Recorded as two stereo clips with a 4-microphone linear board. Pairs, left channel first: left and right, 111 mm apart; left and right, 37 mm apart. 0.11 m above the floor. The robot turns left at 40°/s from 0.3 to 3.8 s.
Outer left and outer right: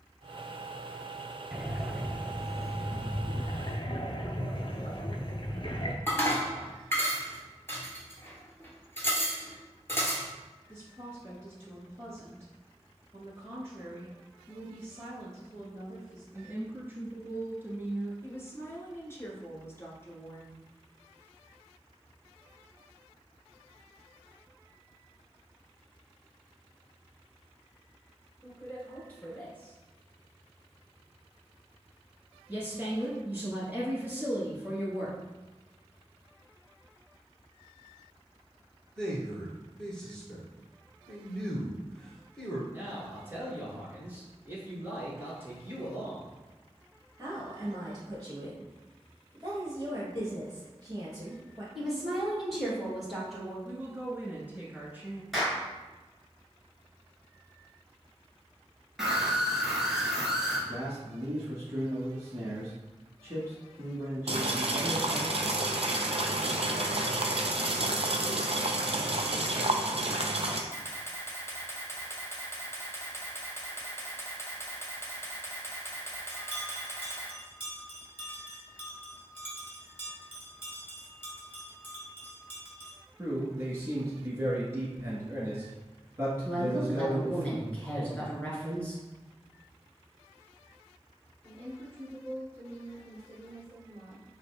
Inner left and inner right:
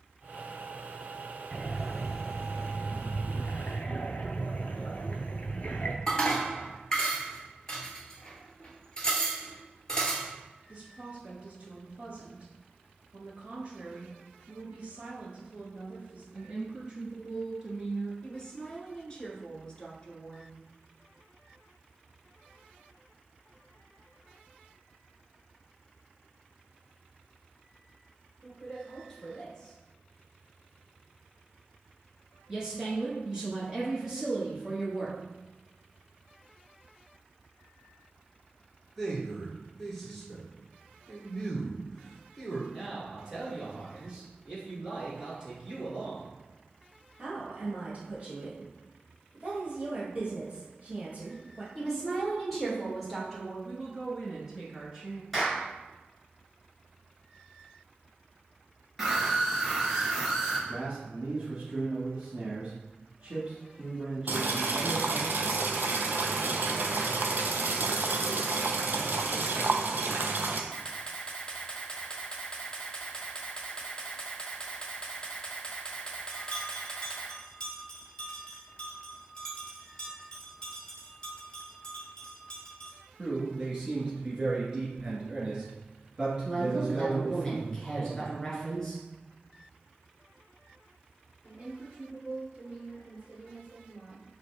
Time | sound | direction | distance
1.5 | breathing | 175° right | 0.6 m
6.1 | dishes clattering | 20° left (ahead or behind) | 1.1 m
10.7 | a woman speaking | 30° right (ahead or behind) | 1.3 m
16.3 | a woman speaking | 20° right (ahead or behind) | 1.2 m
18.2 | a woman speaking | 25° left (ahead or behind) | 1.1 m
28.4 | a woman speaking | 15° left (ahead or behind) | 1.5 m
32.5 | a woman speaking | 20° right (ahead or behind) | 1.4 m
39.0 | a man speaking | 5° left (ahead or behind) | 1.6 m
42.7 | a man speaking | 20° right (ahead or behind) | 1.7 m
47.2 | a woman speaking | 30° right (ahead or behind) | 1.8 m
51.8 | a woman speaking | centre (ahead or behind) | 1.9 m
53.6 | a woman speaking | 15° right (ahead or behind) | 1.2 m
55.3 | a clap | centre (ahead or behind) | 1.5 m
59.0 | a scream | 5° right (ahead or behind) | 1.5 m
60.7 | a man speaking | 25° right (ahead or behind) | 1.3 m
64.3 | boiling | 65° right (ahead or behind) | 0.6 m
70.7 | a camera shutter | 25° left (ahead or behind) | 0.9 m
76.3 | a bell | 20° left (ahead or behind) | 1.1 m
83.2 | a man speaking | 25° right (ahead or behind) | 1.2 m
86.5 | a woman speaking | 15° left (ahead or behind) | 1.7 m
91.4 | a woman speaking | 25° right (ahead or behind) | 1.5 m